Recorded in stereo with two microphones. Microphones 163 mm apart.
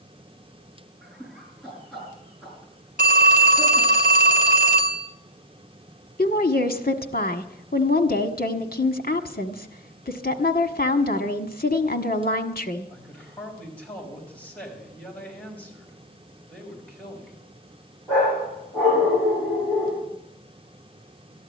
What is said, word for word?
Two more years slipped by, when one day, during the king's absence, the stepmother found Dotterine sitting under a lime tree. I could hardly tell what to say, yet I answered. They would kill me.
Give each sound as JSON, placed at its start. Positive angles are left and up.
{"t": 1.0, "sound": "laughter", "side_deg": 5, "distance_m": 8.0}
{"t": 3.0, "sound": "a phone ringing", "side_deg": 45, "distance_m": 2.0}
{"t": 6.2, "sound": "a woman speaking", "side_deg": 60, "distance_m": 1.4}
{"t": 12.9, "sound": "a man speaking", "side_deg": 10, "distance_m": 5.0}
{"t": 18.1, "sound": "a dog barking", "side_deg": 10, "distance_m": 7.0}